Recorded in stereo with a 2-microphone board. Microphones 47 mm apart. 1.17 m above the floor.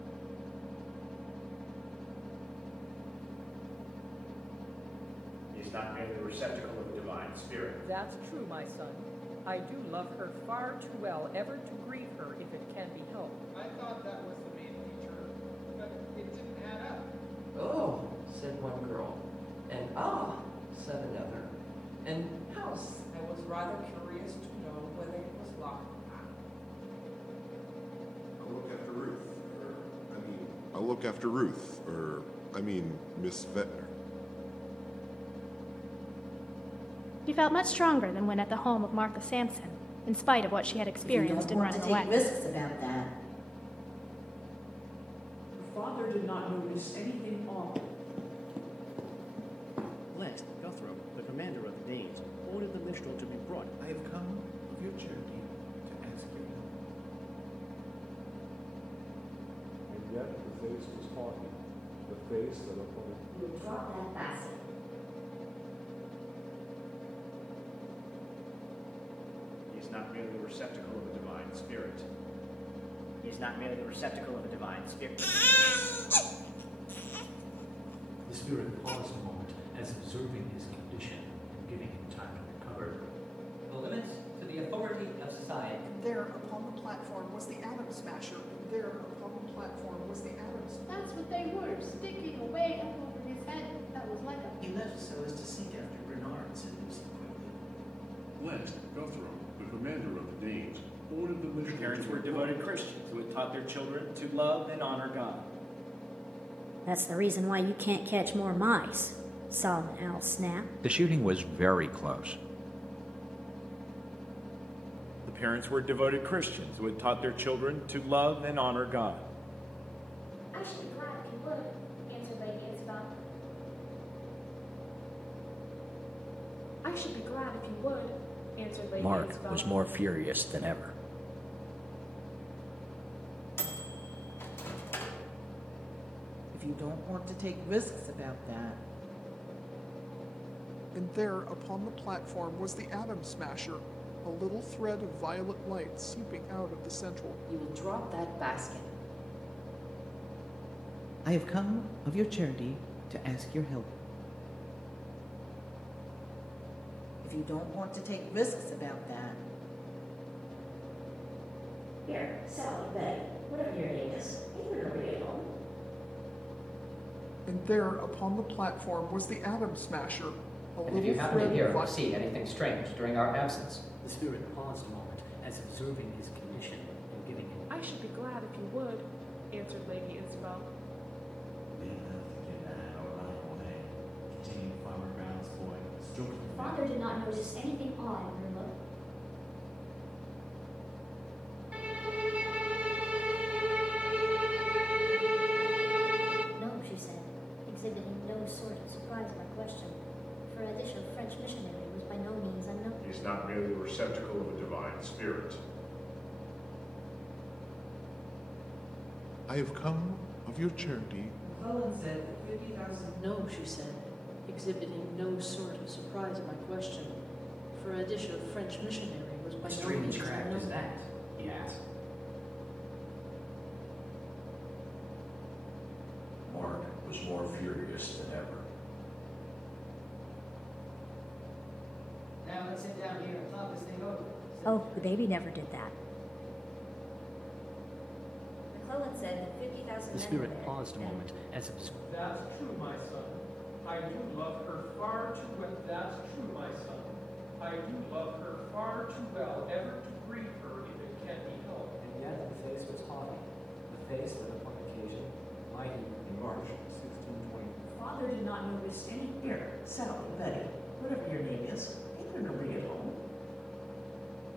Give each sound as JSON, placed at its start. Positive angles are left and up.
{"t": 5.5, "sound": "a man speaking", "side_deg": -45, "distance_m": 5.0}
{"t": 7.8, "sound": "a woman speaking", "side_deg": -55, "distance_m": 1.0}
{"t": 13.5, "sound": "a woman speaking", "side_deg": 25, "distance_m": 5.0}
{"t": 17.6, "sound": "a woman speaking", "side_deg": -30, "distance_m": 3.5}
{"t": 23.1, "sound": "a woman speaking", "side_deg": 10, "distance_m": 5.5}
{"t": 28.4, "sound": "a man speaking", "side_deg": 85, "distance_m": 7.5}
{"t": 30.7, "sound": "a man speaking", "side_deg": 15, "distance_m": 0.7}
{"t": 37.3, "sound": "a woman speaking", "side_deg": 20, "distance_m": 0.6}
{"t": 41.0, "sound": "a woman speaking", "side_deg": 55, "distance_m": 4.0}
{"t": 45.6, "sound": "a woman speaking", "side_deg": 60, "distance_m": 2.5}
{"t": 47.8, "sound": "running footsteps", "side_deg": -10, "distance_m": 1.3}
{"t": 50.1, "sound": "a man speaking", "side_deg": 85, "distance_m": 0.9}
{"t": 53.8, "sound": "a man speaking", "side_deg": -50, "distance_m": 1.8}
{"t": 59.9, "sound": "a man speaking", "side_deg": -35, "distance_m": 1.6}
{"t": 63.3, "sound": "a woman speaking", "side_deg": -35, "distance_m": 6.5}
{"t": 69.7, "sound": "a man speaking", "side_deg": 15, "distance_m": 2.0}
{"t": 73.2, "sound": "a man speaking", "side_deg": 45, "distance_m": 2.0}
{"t": 75.2, "sound": "a baby crying", "side_deg": 50, "distance_m": 0.9}
{"t": 78.3, "sound": "a man speaking", "side_deg": -15, "distance_m": 4.0}
{"t": 83.7, "sound": "a man speaking", "side_deg": -45, "distance_m": 6.5}
{"t": 85.8, "sound": "a woman speaking", "side_deg": 5, "distance_m": 3.0}
{"t": 88.5, "sound": "a woman speaking", "side_deg": -15, "distance_m": 5.0}
{"t": 90.9, "sound": "a woman speaking", "side_deg": 35, "distance_m": 4.0}
{"t": 94.6, "sound": "a man speaking", "side_deg": 10, "distance_m": 7.5}
{"t": 98.4, "sound": "a man speaking", "side_deg": -65, "distance_m": 3.0}
{"t": 101.7, "sound": "a man speaking", "side_deg": -65, "distance_m": 2.0}
{"t": 106.9, "sound": "a woman speaking", "side_deg": -55, "distance_m": 0.9}
{"t": 110.8, "sound": "a man speaking", "side_deg": -25, "distance_m": 0.5}
{"t": 115.3, "sound": "a man speaking", "side_deg": -55, "distance_m": 0.8}
{"t": 120.5, "sound": "a woman speaking", "side_deg": 55, "distance_m": 7.0}
{"t": 126.8, "sound": "a woman speaking", "side_deg": 80, "distance_m": 2.5}
{"t": 129.0, "sound": "a man speaking", "side_deg": -45, "distance_m": 0.7}
{"t": 133.6, "sound": "a microwave", "side_deg": 65, "distance_m": 1.9}
{"t": 136.5, "sound": "a woman speaking", "side_deg": -50, "distance_m": 0.9}
{"t": 140.9, "sound": "a woman speaking", "side_deg": 10, "distance_m": 0.5}
{"t": 147.5, "sound": "a woman speaking", "side_deg": -10, "distance_m": 2.5}
{"t": 151.2, "sound": "a man speaking", "side_deg": 5, "distance_m": 0.7}
{"t": 157.2, "sound": "a woman speaking", "side_deg": 70, "distance_m": 1.9}
{"t": 162.1, "sound": "a woman speaking", "side_deg": -15, "distance_m": 4.5}
{"t": 167.5, "sound": "a woman speaking", "side_deg": 40, "distance_m": 1.2}
{"t": 170.9, "sound": "a man speaking", "side_deg": 10, "distance_m": 5.0}
{"t": 174.0, "sound": "a man speaking", "side_deg": 65, "distance_m": 3.0}
{"t": 177.7, "sound": "a woman speaking", "side_deg": -40, "distance_m": 1.5}
{"t": 181.7, "sound": "a man speaking", "side_deg": -5, "distance_m": 2.5}
{"t": 186.4, "sound": "a woman speaking", "side_deg": -15, "distance_m": 8.5}
{"t": 191.7, "sound": "a violin", "side_deg": -30, "distance_m": 1.7}
{"t": 196.6, "sound": "a woman speaking", "side_deg": 50, "distance_m": 3.0}
{"t": 203.0, "sound": "a man speaking", "side_deg": 25, "distance_m": 5.0}
{"t": 209.5, "sound": "a man speaking", "side_deg": 20, "distance_m": 1.0}
{"t": 211.4, "sound": "a woman speaking", "side_deg": -40, "distance_m": 9.5}
{"t": 213.2, "sound": "a woman speaking", "side_deg": 5, "distance_m": 3.5}
{"t": 219.6, "sound": "a man speaking", "side_deg": -50, "distance_m": 6.0}
{"t": 226.5, "sound": "a man speaking", "side_deg": 55, "distance_m": 7.5}
{"t": 232.4, "sound": "a man speaking", "side_deg": 20, "distance_m": 7.5}
{"t": 234.7, "sound": "a woman speaking", "side_deg": 65, "distance_m": 0.8}
{"t": 238.7, "sound": "a woman speaking", "side_deg": 50, "distance_m": 4.5}
{"t": 240.1, "sound": "a man speaking", "side_deg": -25, "distance_m": 0.7}
{"t": 242.0, "sound": "a woman speaking", "side_deg": 60, "distance_m": 9.5}
{"t": 245.8, "sound": "a woman speaking", "side_deg": -30, "distance_m": 8.0}
{"t": 252.0, "sound": "a man speaking", "side_deg": 85, "distance_m": 9.5}
{"t": 256.2, "sound": "a man speaking", "side_deg": 85, "distance_m": 5.0}
{"t": 257.8, "sound": "a woman speaking", "side_deg": 70, "distance_m": 8.0}
{"t": 259.4, "sound": "a woman speaking", "side_deg": 80, "distance_m": 8.0}